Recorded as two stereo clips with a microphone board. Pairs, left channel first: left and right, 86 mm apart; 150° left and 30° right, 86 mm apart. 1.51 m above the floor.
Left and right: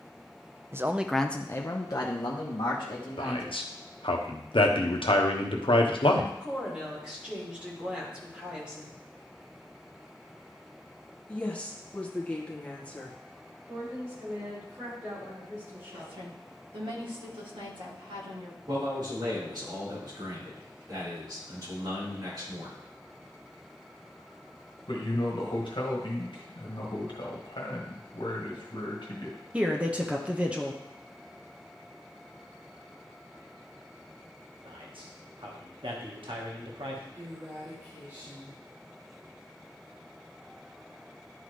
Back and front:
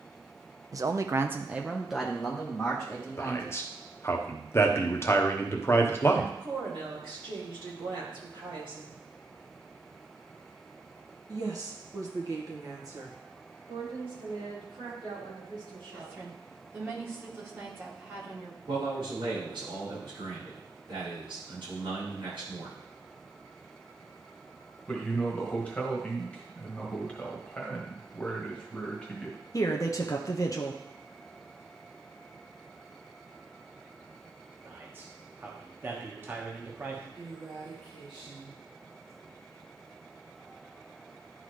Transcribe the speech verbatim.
His only grandson, Abram, died in London, March eighteen ninety. Nice. How can that be retiring into private life? Coronel exchanged a glance with Hyacinth. Yes, was the gaping answer. Gordon's committed a correct outline of pistol shot. The many sleepless nights I've had on your... Twelve hours away was all that was granted. That is, until nine the next morning. But you know the hotel ink and the hotel pen, where it is rare to get. Here they took up the vigil. Nice. How can that be retiring into private? Eradication.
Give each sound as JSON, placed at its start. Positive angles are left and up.
{"t": 0.7, "sound": "a man speaking", "azimuth_deg": -45, "distance_m": 0.5}
{"t": 3.2, "sound": "a man speaking", "azimuth_deg": 90, "distance_m": 1.0}
{"t": 6.4, "sound": "a woman speaking", "azimuth_deg": -10, "distance_m": 2.5}
{"t": 11.3, "sound": "a woman speaking", "azimuth_deg": 15, "distance_m": 1.6}
{"t": 13.7, "sound": "a woman speaking", "azimuth_deg": -30, "distance_m": 3.5}
{"t": 15.9, "sound": "a woman speaking", "azimuth_deg": -95, "distance_m": 1.7}
{"t": 18.7, "sound": "a man speaking", "azimuth_deg": -50, "distance_m": 4.0}
{"t": 24.9, "sound": "a man speaking", "azimuth_deg": 75, "distance_m": 1.7}
{"t": 29.5, "sound": "a man speaking", "azimuth_deg": -165, "distance_m": 0.6}
{"t": 34.6, "sound": "a man speaking", "azimuth_deg": -95, "distance_m": 1.4}
{"t": 37.1, "sound": "a woman speaking", "azimuth_deg": -30, "distance_m": 3.5}